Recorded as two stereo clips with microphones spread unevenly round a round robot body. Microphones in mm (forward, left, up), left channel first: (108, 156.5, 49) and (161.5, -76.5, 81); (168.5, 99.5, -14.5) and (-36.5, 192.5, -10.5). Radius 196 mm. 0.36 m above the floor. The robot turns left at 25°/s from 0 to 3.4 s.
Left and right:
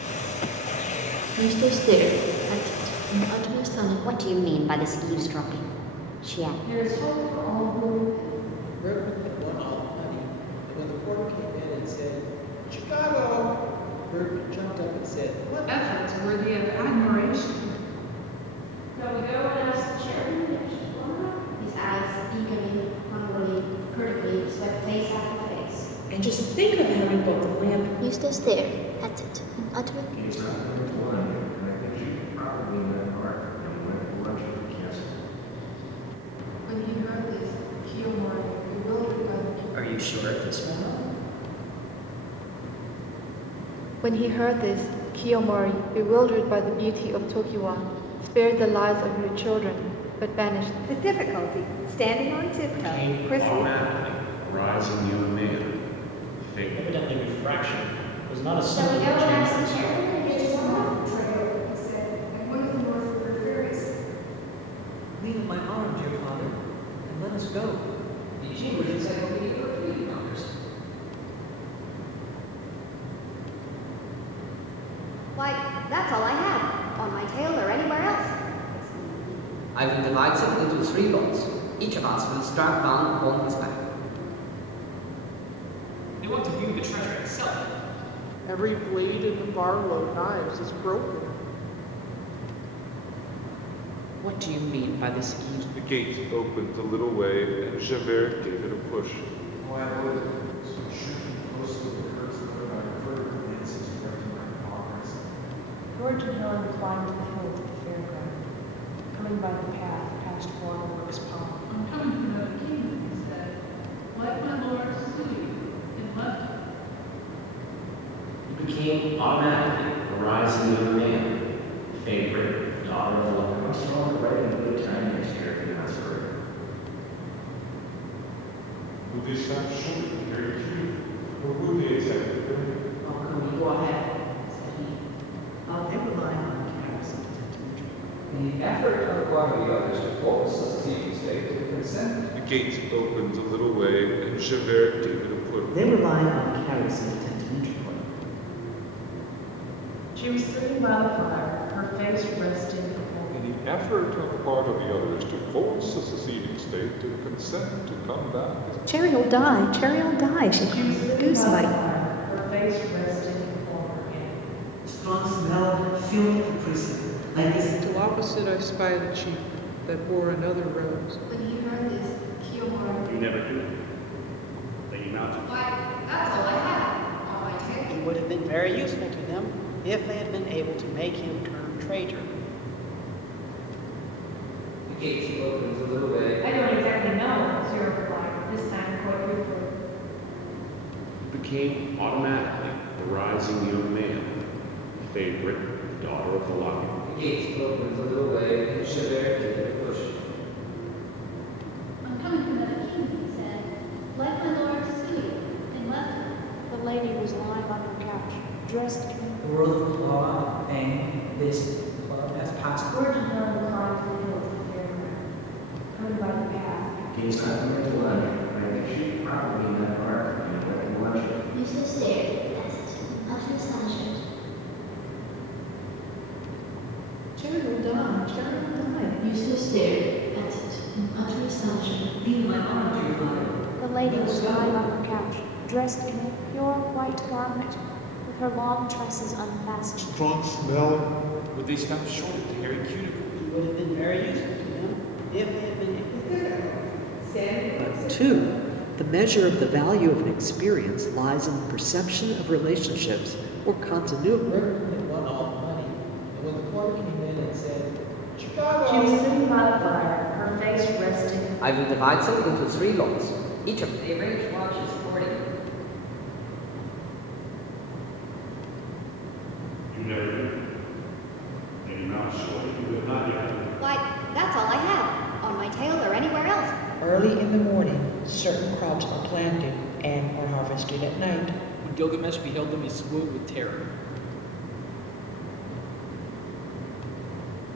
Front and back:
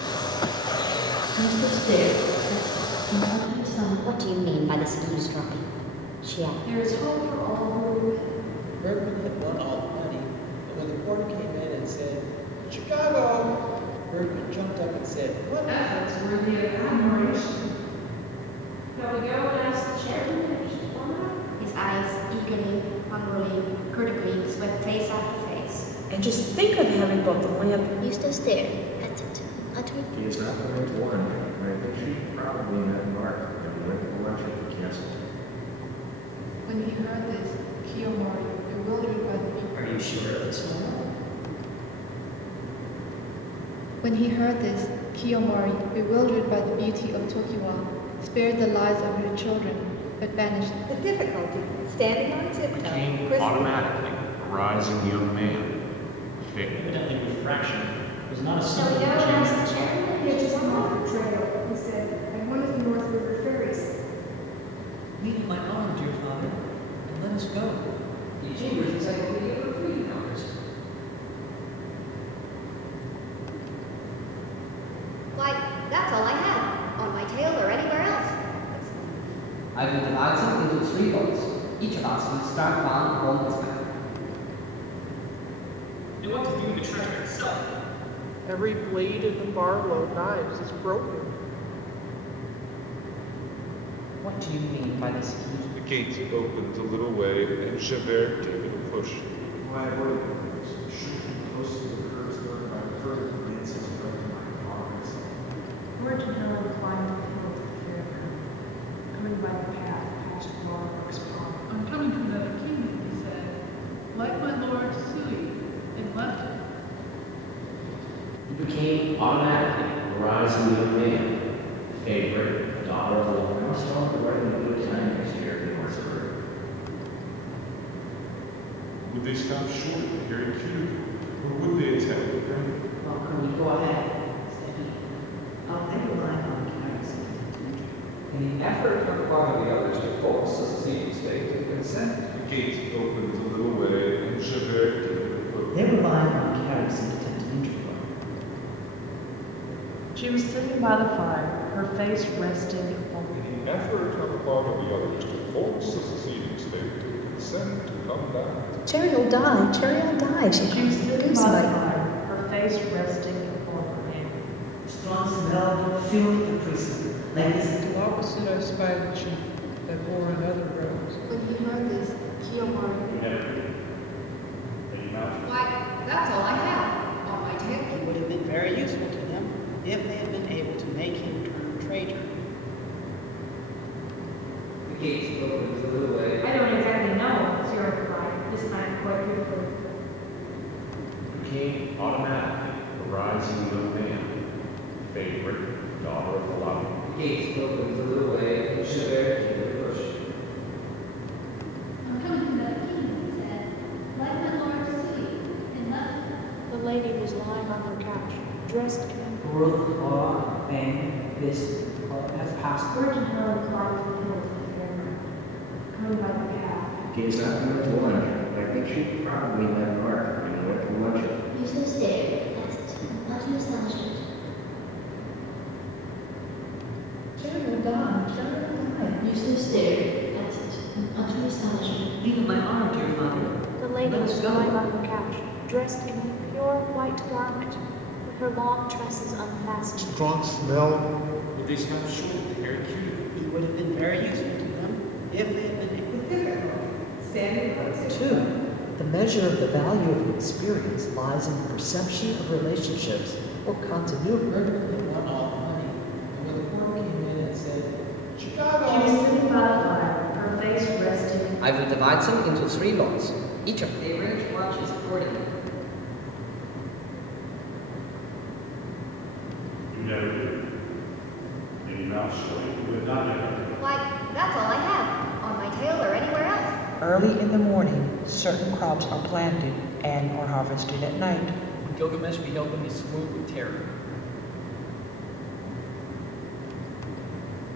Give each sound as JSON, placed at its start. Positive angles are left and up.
{"t": 1.4, "sound": "a woman speaking", "azimuth_deg": -50, "distance_m": 1.3}
{"t": 4.0, "sound": "a woman speaking", "azimuth_deg": 180, "distance_m": 1.2}
{"t": 6.7, "sound": "a woman speaking", "azimuth_deg": 180, "distance_m": 4.0}
{"t": 8.8, "sound": "a woman speaking", "azimuth_deg": 125, "distance_m": 1.8}
{"t": 15.7, "sound": "a woman speaking", "azimuth_deg": -70, "distance_m": 5.0}
{"t": 19.0, "sound": "a woman speaking", "azimuth_deg": 180, "distance_m": 5.0}
{"t": 21.6, "sound": "a woman speaking", "azimuth_deg": 175, "distance_m": 3.0}
{"t": 26.1, "sound": "a woman speaking", "azimuth_deg": 75, "distance_m": 1.8}
{"t": 28.0, "sound": "a woman speaking", "azimuth_deg": 5, "distance_m": 1.1}
{"t": 30.1, "sound": "a man speaking", "azimuth_deg": 125, "distance_m": 4.5}
{"t": 36.7, "sound": "a woman speaking", "azimuth_deg": 110, "distance_m": 3.0}
{"t": 39.7, "sound": "a man speaking", "azimuth_deg": -50, "distance_m": 2.5}
{"t": 44.0, "sound": "a woman speaking", "azimuth_deg": 10, "distance_m": 1.6}
{"t": 50.9, "sound": "a woman speaking", "azimuth_deg": 150, "distance_m": 1.0}
{"t": 52.6, "sound": "a man speaking", "azimuth_deg": 70, "distance_m": 3.0}
{"t": 56.8, "sound": "a man speaking", "azimuth_deg": -145, "distance_m": 1.8}
{"t": 58.8, "sound": "a woman speaking", "azimuth_deg": -155, "distance_m": 2.5}
{"t": 60.2, "sound": "a woman speaking", "azimuth_deg": 100, "distance_m": 3.0}
{"t": 65.2, "sound": "a man speaking", "azimuth_deg": -160, "distance_m": 1.4}
{"t": 68.4, "sound": "a man speaking", "azimuth_deg": -135, "distance_m": 4.0}
{"t": 75.4, "sound": "a woman speaking", "azimuth_deg": 160, "distance_m": 0.9}
{"t": 79.8, "sound": "a man speaking", "azimuth_deg": -100, "distance_m": 1.4}
{"t": 86.2, "sound": "a man speaking", "azimuth_deg": -15, "distance_m": 5.0}
{"t": 88.5, "sound": "a woman speaking", "azimuth_deg": 95, "distance_m": 0.9}
{"t": 94.2, "sound": "a woman speaking", "azimuth_deg": -90, "distance_m": 1.1}
{"t": 95.8, "sound": "a man speaking", "azimuth_deg": 165, "distance_m": 0.9}
{"t": 99.6, "sound": "a man speaking", "azimuth_deg": -155, "distance_m": 3.5}
{"t": 106.0, "sound": "a woman speaking", "azimuth_deg": -10, "distance_m": 3.0}
{"t": 111.7, "sound": "a woman speaking", "azimuth_deg": 135, "distance_m": 3.0}
{"t": 118.5, "sound": "a man speaking", "azimuth_deg": -135, "distance_m": 5.5}
{"t": 123.5, "sound": "a man speaking", "azimuth_deg": -95, "distance_m": 2.5}
{"t": 129.1, "sound": "a man speaking", "azimuth_deg": 170, "distance_m": 2.0}
{"t": 133.0, "sound": "a woman speaking", "azimuth_deg": -160, "distance_m": 5.0}
{"t": 135.9, "sound": "a man speaking", "azimuth_deg": -50, "distance_m": 4.0}
{"t": 138.3, "sound": "a man speaking", "azimuth_deg": -150, "distance_m": 6.0}
{"t": 142.3, "sound": "a man speaking", "azimuth_deg": -95, "distance_m": 1.3}
{"t": 145.7, "sound": "a man speaking", "azimuth_deg": -160, "distance_m": 1.4}
{"t": 150.2, "sound": "a woman speaking", "azimuth_deg": 90, "distance_m": 2.5}
{"t": 153.3, "sound": "a man speaking", "azimuth_deg": -15, "distance_m": 1.6}
{"t": 158.9, "sound": "a woman speaking", "azimuth_deg": 40, "distance_m": 1.4}
{"t": 160.7, "sound": "a woman speaking", "azimuth_deg": 165, "distance_m": 2.5}
{"t": 164.9, "sound": "a man speaking", "azimuth_deg": -115, "distance_m": 5.5}
{"t": 167.8, "sound": "a woman speaking", "azimuth_deg": -40, "distance_m": 1.2}
{"t": 171.3, "sound": "a woman speaking", "azimuth_deg": 85, "distance_m": 3.0}
{"t": 173.1, "sound": "a man speaking", "azimuth_deg": -80, "distance_m": 1.3}
{"t": 175.5, "sound": "a woman speaking", "azimuth_deg": 115, "distance_m": 4.5}
{"t": 177.9, "sound": "a man speaking", "azimuth_deg": 20, "distance_m": 1.7}
{"t": 184.9, "sound": "a man speaking", "azimuth_deg": -105, "distance_m": 3.5}
{"t": 186.4, "sound": "a woman speaking", "azimuth_deg": -150, "distance_m": 2.5}
{"t": 191.2, "sound": "a man speaking", "azimuth_deg": -90, "distance_m": 1.2}
{"t": 197.1, "sound": "a man speaking", "azimuth_deg": -150, "distance_m": 3.0}
{"t": 202.0, "sound": "a woman speaking", "azimuth_deg": -60, "distance_m": 2.0}
{"t": 206.7, "sound": "a woman speaking", "azimuth_deg": 125, "distance_m": 1.3}
{"t": 209.4, "sound": "a man speaking", "azimuth_deg": -115, "distance_m": 2.5}
{"t": 212.9, "sound": "a woman speaking", "azimuth_deg": -160, "distance_m": 2.0}
{"t": 217.1, "sound": "a man speaking", "azimuth_deg": 105, "distance_m": 4.0}
{"t": 221.5, "sound": "a woman speaking", "azimuth_deg": -135, "distance_m": 6.0}
{"t": 227.4, "sound": "a woman speaking", "azimuth_deg": -140, "distance_m": 1.3}
{"t": 229.2, "sound": "a woman speaking", "azimuth_deg": -140, "distance_m": 6.0}
{"t": 232.2, "sound": "a man speaking", "azimuth_deg": 160, "distance_m": 4.5}
{"t": 233.8, "sound": "a woman speaking", "azimuth_deg": 95, "distance_m": 1.2}
{"t": 240.0, "sound": "a man speaking", "azimuth_deg": 100, "distance_m": 1.4}
{"t": 241.6, "sound": "a man speaking", "azimuth_deg": -20, "distance_m": 2.5}
{"t": 243.3, "sound": "a man speaking", "azimuth_deg": 155, "distance_m": 1.6}
{"t": 246.1, "sound": "a woman speaking", "azimuth_deg": 155, "distance_m": 1.8}
{"t": 247.8, "sound": "a man speaking", "azimuth_deg": -70, "distance_m": 1.0}
{"t": 254.5, "sound": "a woman speaking", "azimuth_deg": -150, "distance_m": 1.7}
{"t": 258.9, "sound": "a woman speaking", "azimuth_deg": -45, "distance_m": 4.5}
{"t": 261.6, "sound": "a man speaking", "azimuth_deg": 170, "distance_m": 1.1}
{"t": 264.0, "sound": "a man speaking", "azimuth_deg": -165, "distance_m": 2.5}
{"t": 269.9, "sound": "a man speaking", "azimuth_deg": -160, "distance_m": 5.5}
{"t": 273.8, "sound": "a woman speaking", "azimuth_deg": -130, "distance_m": 0.9}
{"t": 277.0, "sound": "a woman speaking", "azimuth_deg": 55, "distance_m": 1.5}
{"t": 281.8, "sound": "a man speaking", "azimuth_deg": -120, "distance_m": 0.8}